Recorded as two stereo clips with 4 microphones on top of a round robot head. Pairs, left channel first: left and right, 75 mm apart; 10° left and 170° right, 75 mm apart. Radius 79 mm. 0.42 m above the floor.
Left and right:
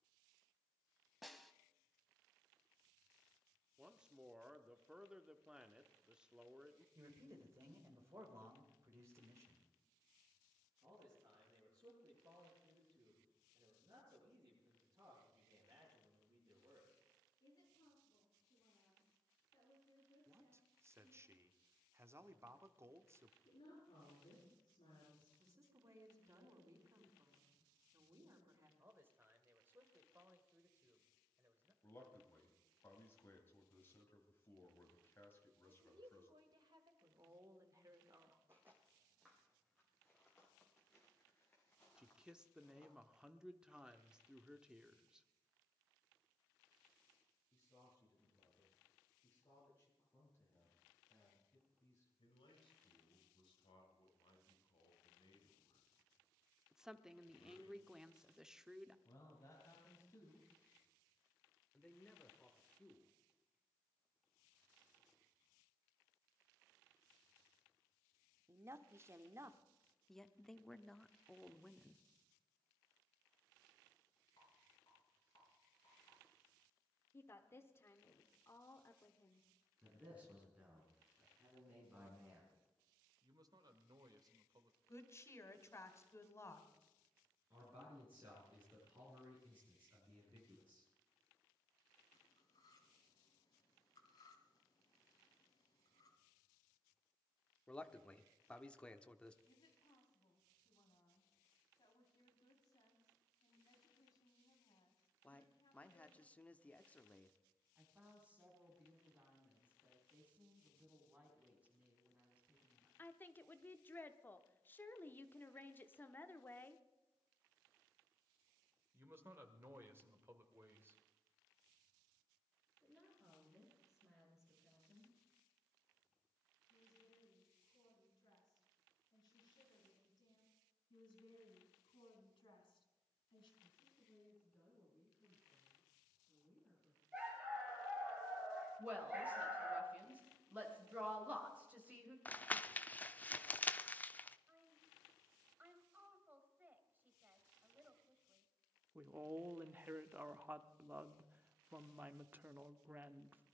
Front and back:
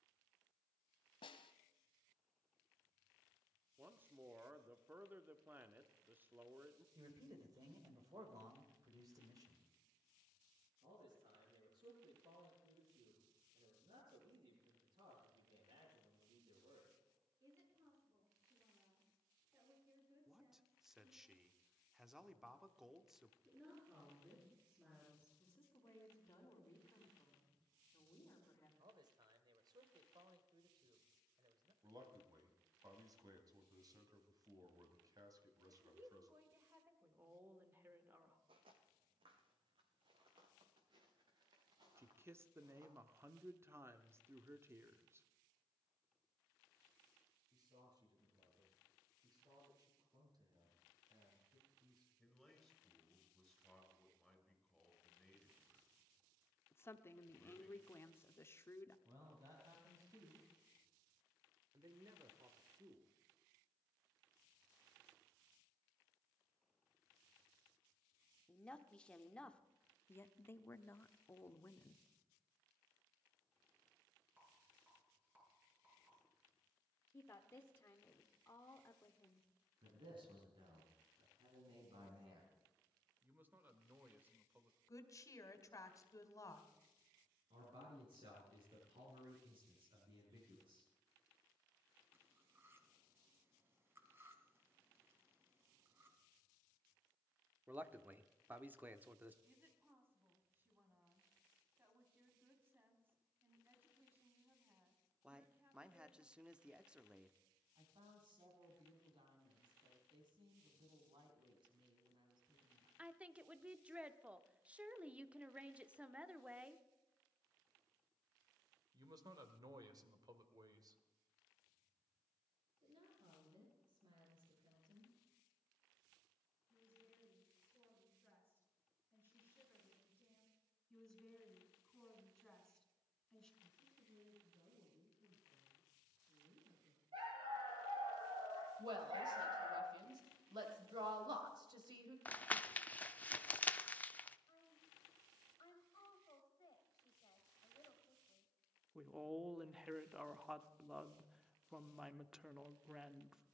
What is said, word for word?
Once more, the further the planet, the slower it. He repeated the thing, and before long, it produced emission. All this time, they were swiftly crawling through the tube, and it was not so easy for them to talk as you may imagine when you read their words. Is it possible, she went on, that with your good What? Help, said she. Has Ali Baba gold so... Not all of it, smiled. Is this the way it's done where we come from? So we are perhaps... All this time, they were swiftly crawling through the tube, and it was not... Reluctantly, Bobby's glance went to the center of the floor where the casket rested on the trestle. Are we going to heaven? We've all inherit our home. She kissed the name a hundred times through her tears. He saw she didn't love her. He saw that she clung to him, and if he's... In late schools was taught what might be called the native root. Something in the angry glance of the shrewd... Well, that happens too. And they never taught at school. Enough, Dishem, enough. Yet they were not old women. He thought this time it was all up with him. But this was a doubt, a heaven made by man. You must not annoy us in the public. Good cheer attracts good luck. Our body itself is the palmary instance of the ambiguous. Reluctantly, Bobby's glance went to the... Is it possible, she went on, that with your good sense and the education you have had... Why, mine hatch as soon as the eggs are laid. I found several beautiful diamonds, but they seemed a little lightweight to me when I was taking them. I think it would be dreadful. Surely you can arrange it some other way. You must not annoy us in the public ways. But not all of it, smiled Mister Felton. He was very poorly dressed, and she shivered with the damp. He was very poorly dressed, and she considered to go where we came from. Well, said the ruffians, let's draw lots to see who... I'm... I'm awful sick, she said, a little quickly. We all inherit our hot blood from my maternal grandfather.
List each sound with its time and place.
1.2 s a snare drum: straight ahead, 1.0 m
3.8 s a man speaking: 155° right, 0.8 m
7.0 s a man speaking: 140° right, 2.5 m
10.8 s a man speaking: 145° right, 8.5 m
17.4 s a woman speaking: 140° left, 7.5 m
20.3 s a man speaking: 90° right, 1.0 m
23.4 s a woman speaking: 115° left, 8.5 m
25.4 s a woman speaking: 50° right, 3.5 m
28.8 s a man speaking: 150° right, 1.7 m
31.8 s a man speaking: 155° left, 3 m
35.6 s a woman speaking: 110° right, 2.5 m
37.0 s a woman speaking: 120° right, 1.7 m
38.5 s footsteps: 155° right, 1.8 m; by 42.9 s 160° left, 5 m
42.0 s a man speaking: 160° right, 0.9 m
47.5 s a man speaking: 155° left, 8.5 m
52.2 s a man speaking: 100° left, 5.5 m
56.7 s a woman speaking: 10° right, 1.0 m
59.0 s a man speaking: 145° left, 3 m
61.7 s a man speaking: 165° left, 1.2 m
68.5 s a woman speaking: 60° right, 0.9 m
70.1 s a woman speaking: 10° left, 0.8 m
74.4 s a rattle: 125° left, 7.5 m
77.1 s a woman speaking: 55° left, 1.1 m
79.8 s a man speaking: 165° right, 5 m
83.2 s a man speaking: 110° right, 1.5 m
84.9 s a woman speaking: 45° left, 2 m
87.5 s a man speaking: 155° right, 5.5 m
92.1 s cutlery clinking: 130° left, 2 m
97.7 s a man speaking: 150° left, 1.0 m
99.4 s a woman speaking: 125° left, 3.5 m
105.2 s a man speaking: 130° left, 0.8 m
107.8 s a woman speaking: 165° right, 4.5 m
113.0 s a woman speaking: 130° left, 0.9 m
118.9 s a man speaking: 145° right, 1.5 m
122.8 s a woman speaking: straight behind, 8.5 m
126.7 s a woman speaking: 130° left, 6.5 m
130.9 s a woman speaking: 95° left, 5 m
133.6 s a woman speaking: 170° left, 5 m
137.1 s a dog barking: 170° right, 4.5 m
138.8 s a woman speaking: 160° right, 3 m
142.2 s crumpling: 50° left, 0.8 m
144.5 s a woman speaking: 30° right, 2.5 m
148.9 s a woman speaking: 100° right, 0.8 m